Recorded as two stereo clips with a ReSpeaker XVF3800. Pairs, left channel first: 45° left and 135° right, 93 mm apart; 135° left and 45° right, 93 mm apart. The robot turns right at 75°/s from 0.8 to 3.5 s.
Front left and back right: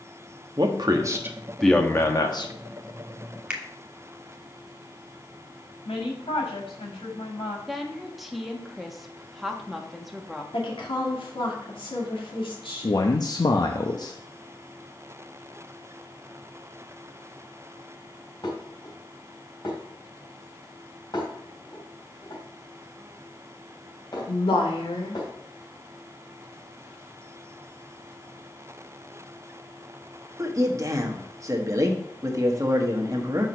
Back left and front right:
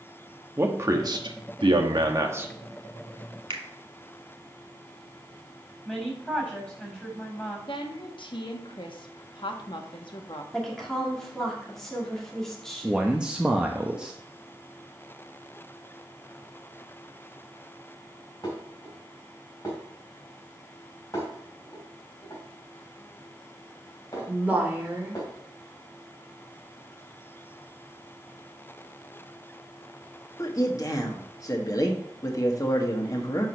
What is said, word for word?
"What priest?" the young man asked. Many projects entered my mind. Then her tea and crisp hot muffins were brought. Like a calm flock of silver-fleeced sheep. One smiles. Liar. "Put it down," said Billy, with the authority of an emperor.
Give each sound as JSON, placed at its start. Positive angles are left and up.
{"t": 0.6, "sound": "a man speaking", "azimuth_deg": -105, "distance_m": 1.3}
{"t": 3.5, "sound": "a finger snap", "azimuth_deg": -55, "distance_m": 1.3}
{"t": 5.8, "sound": "a woman speaking", "azimuth_deg": 50, "distance_m": 5.0}
{"t": 7.7, "sound": "a woman speaking", "azimuth_deg": 135, "distance_m": 1.3}
{"t": 10.5, "sound": "a woman speaking", "azimuth_deg": 50, "distance_m": 2.5}
{"t": 12.8, "sound": "a man speaking", "azimuth_deg": 30, "distance_m": 0.7}
{"t": 18.4, "sound": "dishes clattering", "azimuth_deg": 85, "distance_m": 3.0}
{"t": 24.3, "sound": "a woman speaking", "azimuth_deg": 25, "distance_m": 2.0}
{"t": 30.4, "sound": "a man speaking", "azimuth_deg": 180, "distance_m": 1.3}